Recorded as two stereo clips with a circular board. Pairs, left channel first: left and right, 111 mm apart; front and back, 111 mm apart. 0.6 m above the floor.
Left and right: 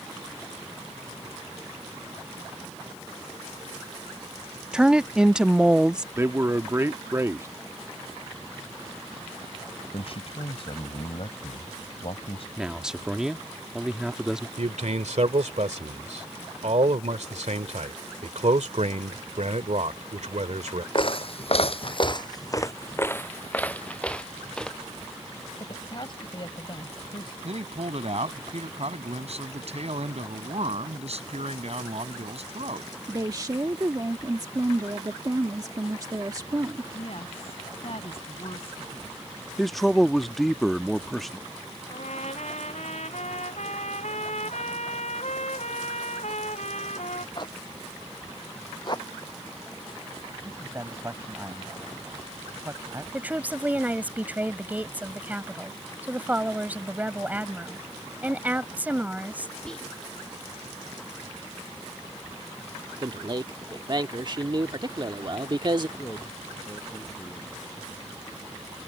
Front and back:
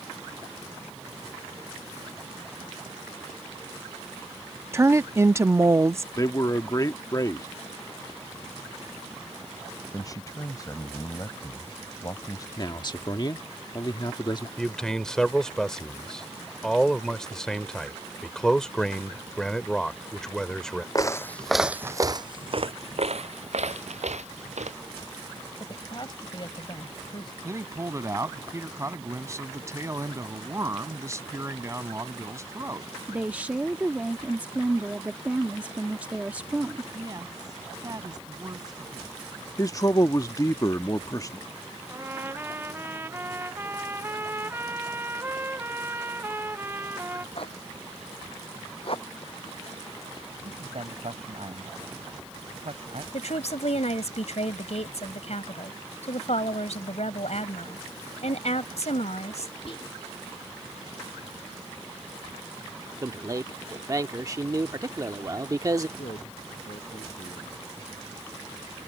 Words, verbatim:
Turn it into molds. They were a great race. When she turned seventeen, left me, walking. Now, Sophronia, only half a dozen. He obtained several specimens, all of much the same type, a close-grained granite rock which weathers red. Then he pulled it out, and Peter caught a glimpse of the tail end of a worm disappearing down Longbill's throat. They share the rank and splendor of the families from which they are sprung. Yeah, that is the worst. His trouble was deeper and more personal. The troops of Leonidas betrayed the gates of the capital to the followers of the rebel admiral, and Apsamaris. The late banker she knew particularly well because it would.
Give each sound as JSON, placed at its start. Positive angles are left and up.
{"t": 4.7, "sound": "a woman speaking", "azimuth_deg": -165}
{"t": 6.2, "sound": "a man speaking", "azimuth_deg": -35}
{"t": 9.9, "sound": "a man speaking", "azimuth_deg": 55}
{"t": 12.6, "sound": "a man speaking", "azimuth_deg": -10}
{"t": 14.6, "sound": "a man speaking", "azimuth_deg": -85}
{"t": 20.9, "sound": "footsteps", "azimuth_deg": 55}
{"t": 25.6, "sound": "a woman speaking", "azimuth_deg": 45}
{"t": 27.4, "sound": "a man speaking", "azimuth_deg": -115}
{"t": 33.1, "sound": "a woman speaking", "azimuth_deg": -115}
{"t": 37.0, "sound": "a woman speaking", "azimuth_deg": 125}
{"t": 39.6, "sound": "a man speaking", "azimuth_deg": 0}
{"t": 41.9, "sound": "a trumpet", "azimuth_deg": 110}
{"t": 47.4, "sound": "a zipper", "azimuth_deg": 35}
{"t": 50.4, "sound": "a man speaking", "azimuth_deg": -155}
{"t": 53.1, "sound": "a woman speaking", "azimuth_deg": -15}
{"t": 59.6, "sound": "whispering", "azimuth_deg": 10}
{"t": 63.0, "sound": "a man speaking", "azimuth_deg": -130}
{"t": 66.0, "sound": "a man speaking", "azimuth_deg": 25}